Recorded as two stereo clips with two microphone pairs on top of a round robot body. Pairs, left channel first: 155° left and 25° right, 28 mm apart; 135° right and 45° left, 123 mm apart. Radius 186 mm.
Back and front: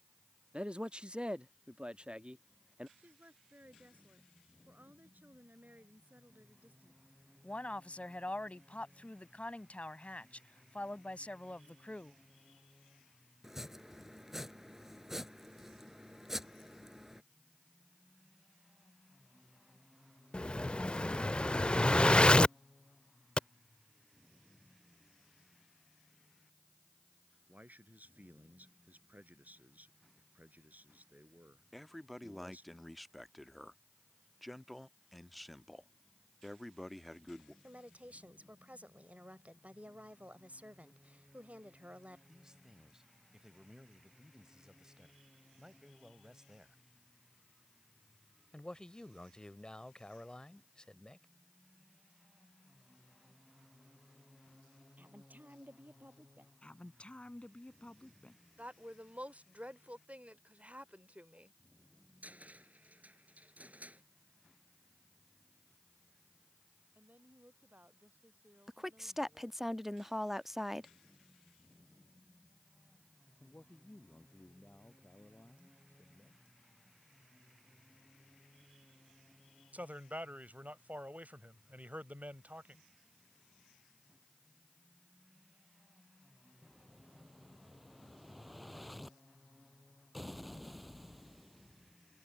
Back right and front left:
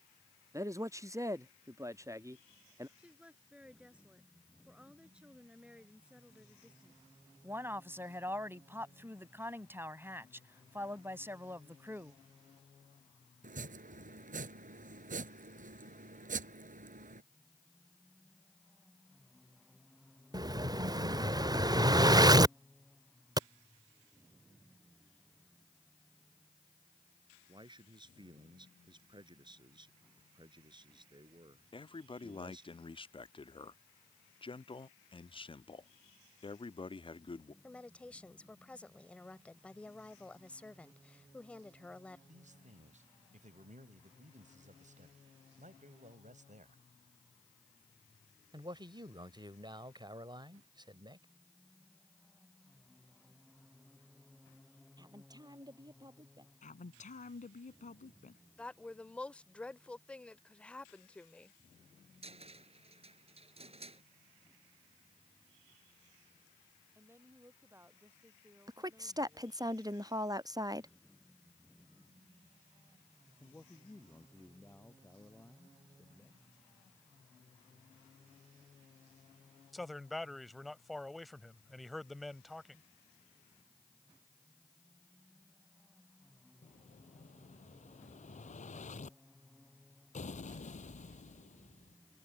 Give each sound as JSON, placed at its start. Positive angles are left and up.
{"t": 0.5, "sound": "a man speaking", "azimuth_deg": 0}
{"t": 3.0, "sound": "a woman speaking", "azimuth_deg": -35}
{"t": 7.4, "sound": "a woman speaking", "azimuth_deg": 120}
{"t": 13.4, "sound": "chopping", "azimuth_deg": 55}
{"t": 20.3, "sound": "an explosion", "azimuth_deg": 105}
{"t": 27.5, "sound": "a man speaking", "azimuth_deg": -5}
{"t": 31.7, "sound": "a man speaking", "azimuth_deg": -115}
{"t": 37.6, "sound": "a woman speaking", "azimuth_deg": -50}
{"t": 42.3, "sound": "a man speaking", "azimuth_deg": 45}
{"t": 48.5, "sound": "a man speaking", "azimuth_deg": 100}
{"t": 55.0, "sound": "a woman speaking", "azimuth_deg": -10}
{"t": 56.6, "sound": "a woman speaking", "azimuth_deg": -150}
{"t": 58.6, "sound": "a woman speaking", "azimuth_deg": -50}
{"t": 62.2, "sound": "a cupboard door", "azimuth_deg": 10}
{"t": 67.0, "sound": "a woman speaking", "azimuth_deg": -25}
{"t": 68.7, "sound": "a woman speaking", "azimuth_deg": 50}
{"t": 73.4, "sound": "a man speaking", "azimuth_deg": 150}
{"t": 79.7, "sound": "a man speaking", "azimuth_deg": -40}
{"t": 86.6, "sound": "an explosion", "azimuth_deg": -110}